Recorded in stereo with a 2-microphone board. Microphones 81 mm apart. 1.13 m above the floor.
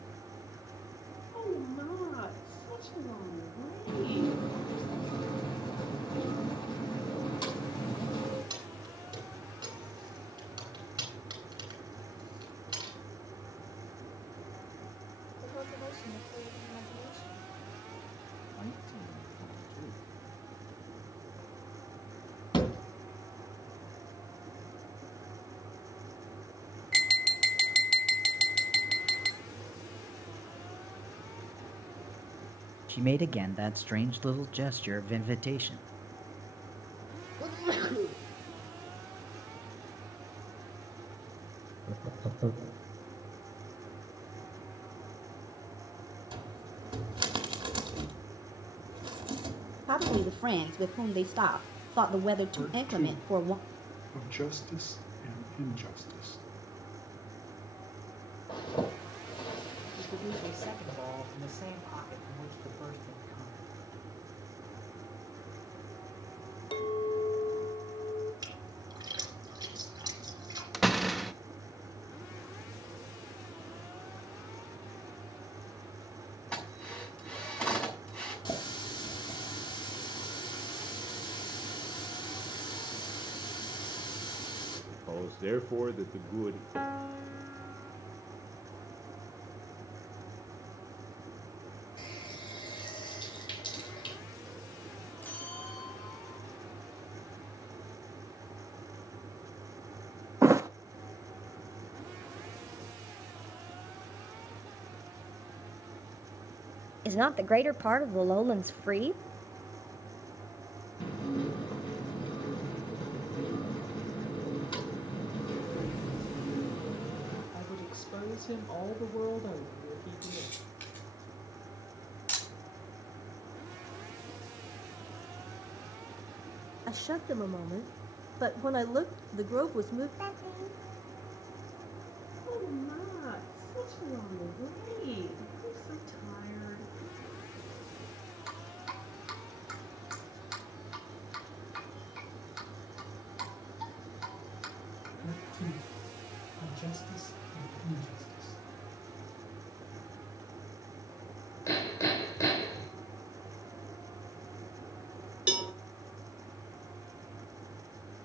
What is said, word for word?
Oh my, such a long wait. Without emotion, you're creating imagination. She made again that strange little gesture of invitation. Probably the friends with whom they stopped thought the weather too Part inclement two for one. Of justice and injustice. He produced a second ball in the same pocket from which the first had come. Follows therefore that the good Is not the greater part of the lowlands free? I would expose him all the world over if he did. I shut them a moment, but when I looked, the grove was moved. Oh my, such a long wait. I'm so tired. Part two of justice and injustice.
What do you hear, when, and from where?
1.3 s a woman speaking: 80° left, 2.5 m
3.9 s dishes clattering: 65° left (ahead or behind), 5.5 m
8.5 s keys jangling: 65° right (ahead or behind), 4 m
15.4 s a woman speaking: 40° left (ahead or behind), 4 m
18.6 s a man speaking: 50° left (ahead or behind), 1.7 m
22.5 s a thud: 70° left (ahead or behind), 3 m
26.9 s tapping: 5° left (ahead or behind), 1.8 m
32.9 s a man speaking: 25° right (ahead or behind), 0.5 m
37.4 s a sneeze: 55° right (ahead or behind), 1.0 m
41.9 s laughter: 55° right (ahead or behind), 0.6 m
46.3 s a cupboard door: 85° right, 1.7 m
49.9 s a woman speaking: 70° right (ahead or behind), 0.9 m
52.5 s a man speaking: 20° left (ahead or behind), 2 m
58.5 s a zipper: 75° left (ahead or behind), 5.5 m
60.0 s a man speaking: 35° right (ahead or behind), 3 m
66.7 s a clink: 85° left, 1.1 m
68.4 s a splash: 50° right (ahead or behind), 4 m
70.7 s a door slam: centre (ahead or behind), 0.9 m
76.5 s a drill: 15° left (ahead or behind), 6.5 m
78.5 s a running tap: 70° left (ahead or behind), 2 m
84.9 s a man speaking: 25° right (ahead or behind), 0.7 m
86.8 s a piano: 20° right (ahead or behind), 1.4 m
92.0 s a running tap: 85° left, 3.5 m
95.2 s a bell: 25° left (ahead or behind), 2.5 m
100.4 s a thud: 40° right (ahead or behind), 0.6 m
107.0 s a woman speaking: 25° right (ahead or behind), 0.5 m
111.0 s dishes clattering: 85° left, 7 m
117.5 s a woman speaking: 80° left, 1.5 m
120.2 s a camera shutter: 25° left (ahead or behind), 4.5 m
126.9 s a woman speaking: 45° right (ahead or behind), 0.9 m
130.2 s a child speaking: 25° right (ahead or behind), 0.6 m
132.4 s a woman speaking: 50° left (ahead or behind), 2 m
138.5 s dripping: 5° right (ahead or behind), 6.5 m
145.2 s a man speaking: 55° left (ahead or behind), 4.5 m
151.7 s hammering: 35° left (ahead or behind), 3.5 m
155.5 s a cowbell: 15° right (ahead or behind), 1.9 m